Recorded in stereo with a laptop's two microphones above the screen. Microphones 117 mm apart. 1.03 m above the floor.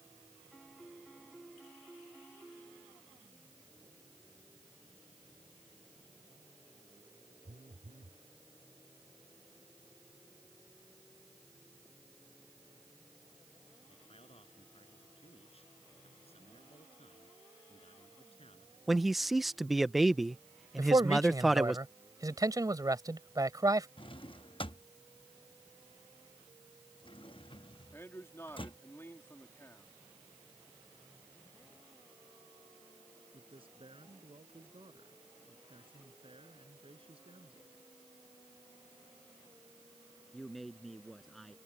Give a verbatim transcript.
When he ceased to be a baby, and Before his mother thought him, however, it was... his attention was arrested by a cry... Andrews nodded and leaned from the cab. With this baron dwelt his daughter, a passing fair and gracious damsel. You made me what I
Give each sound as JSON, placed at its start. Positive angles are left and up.
{"t": 0.5, "sound": "a piano", "side_deg": 5}
{"t": 7.5, "sound": "a phone buzzing", "side_deg": -80}
{"t": 13.9, "sound": "a man speaking", "side_deg": 55}
{"t": 18.9, "sound": "a man speaking", "side_deg": 0}
{"t": 20.8, "sound": "a man speaking", "side_deg": -30}
{"t": 24.0, "sound": "a drawer", "side_deg": 45}
{"t": 27.9, "sound": "a man speaking", "side_deg": 20}
{"t": 33.3, "sound": "a man speaking", "side_deg": -50}
{"t": 40.3, "sound": "a man speaking", "side_deg": 0}